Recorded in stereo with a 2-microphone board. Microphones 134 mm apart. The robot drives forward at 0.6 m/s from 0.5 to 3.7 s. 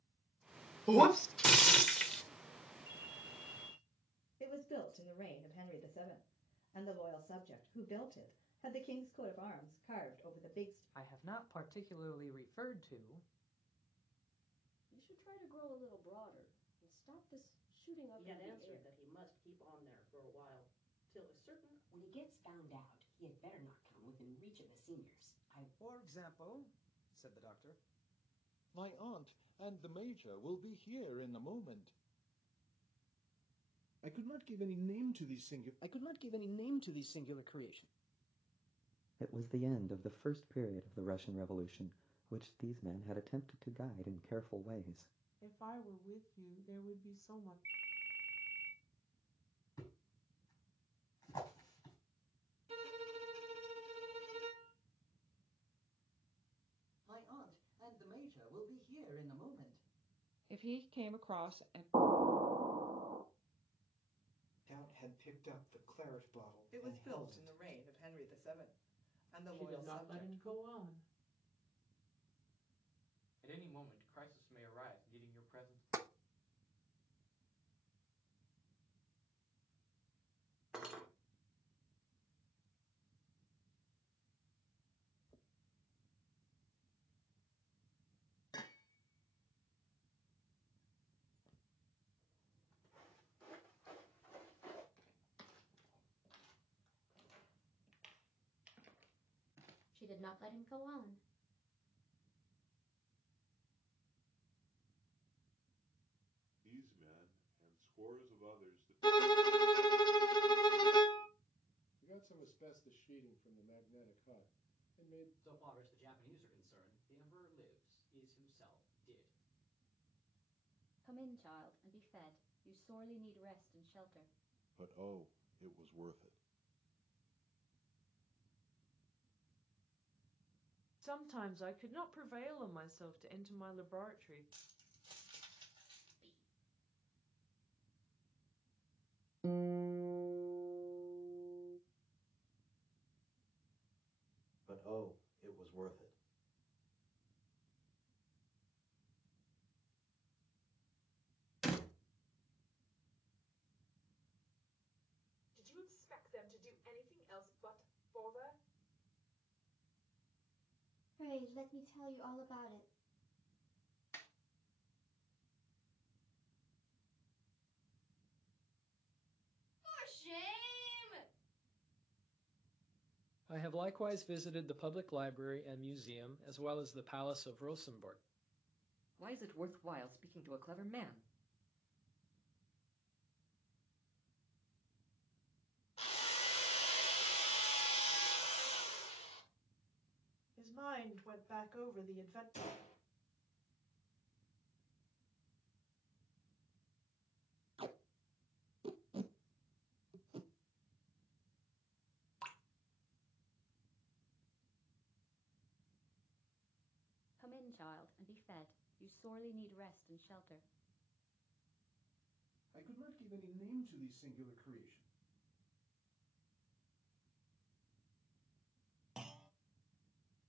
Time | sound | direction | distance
0.9 | breaking glass | 5° left (ahead or behind) | 1.1 m
2.9 | a ringtone | 35° left (ahead or behind) | 3 m
4.4 | a woman speaking | 75° left (ahead or behind) | 1.7 m
10.9 | a man speaking | 30° left (ahead or behind) | 1.1 m
14.9 | a woman speaking | 35° left (ahead or behind) | 2.5 m
18.2 | a woman speaking | 5° left (ahead or behind) | 5 m
21.9 | a woman speaking | 55° left (ahead or behind) | 3 m
25.8 | a man speaking | 30° left (ahead or behind) | 1.2 m
28.7 | a man speaking | 50° left (ahead or behind) | 0.5 m
34.0 | a man speaking | 65° right (ahead or behind) | 0.6 m
35.8 | a man speaking | 45° left (ahead or behind) | 0.5 m
39.2 | a man speaking | 5° left (ahead or behind) | 0.5 m
45.4 | a woman speaking | 25° left (ahead or behind) | 1.6 m
47.6 | a ringtone | 20° right (ahead or behind) | 0.9 m
49.8 | a thud | 30° left (ahead or behind) | 4 m
52.7 | a violin | 55° right (ahead or behind) | 0.9 m
57.1 | a man speaking | 30° right (ahead or behind) | 3.5 m
60.5 | a woman speaking | 45° right (ahead or behind) | 0.7 m
61.9 | an explosion | 55° right (ahead or behind) | 1.0 m
64.7 | a man speaking | 70° left (ahead or behind) | 2.5 m
66.7 | a woman speaking | centre (ahead or behind) | 3 m
69.5 | a woman speaking | 10° left (ahead or behind) | 3.5 m
73.4 | a man speaking | 15° left (ahead or behind) | 3.5 m
75.9 | tapping | 25° right (ahead or behind) | 0.8 m
80.7 | cutlery clinking | 5° right (ahead or behind) | 2.5 m
85.3 | knocking | 30° left (ahead or behind) | 0.7 m
92.2 | footsteps | 5° left (ahead or behind) | 6 m
95.0 | footsteps | 10° left (ahead or behind) | 4 m
100.0 | a woman speaking | 5° left (ahead or behind) | 2 m
106.6 | a man speaking | 70° right (ahead or behind) | 1.1 m
109.0 | a violin | 35° left (ahead or behind) | 0.8 m
112.0 | a man speaking | 80° left | 2.0 m
115.4 | a man speaking | 20° left (ahead or behind) | 4 m
121.0 | a woman speaking | centre (ahead or behind) | 1.5 m
124.8 | a man speaking | 55° right (ahead or behind) | 0.6 m
131.0 | a woman speaking | 5° right (ahead or behind) | 1.3 m
134.5 | keys jangling | 40° right (ahead or behind) | 1.8 m
136.2 | whispering | 60° right (ahead or behind) | 1.2 m
139.4 | a guitar | 25° right (ahead or behind) | 0.5 m
144.7 | a man speaking | 5° left (ahead or behind) | 4 m
151.6 | a door slam | centre (ahead or behind) | 1.8 m
155.6 | a woman speaking | 5° left (ahead or behind) | 5.5 m
161.2 | a woman speaking | 45° left (ahead or behind) | 2.5 m
164.1 | a snare drum | 20° left (ahead or behind) | 1.9 m
169.8 | a shout | 5° left (ahead or behind) | 6 m
173.5 | a man speaking | 5° right (ahead or behind) | 0.7 m
179.2 | a man speaking | 15° right (ahead or behind) | 1.2 m
186.0 | a drill | 50° left (ahead or behind) | 1.8 m
190.6 | a woman speaking | 5° right (ahead or behind) | 3.5 m
192.6 | a gunshot | 65° left (ahead or behind) | 1.4 m
197.8 | tape being pulled | 45° right (ahead or behind) | 0.7 m
202.4 | dripping | 5° left (ahead or behind) | 1.1 m
207.4 | a woman speaking | 15° left (ahead or behind) | 1.0 m
212.7 | a man speaking | 35° right (ahead or behind) | 2.5 m
219.2 | a clunk | 5° right (ahead or behind) | 0.6 m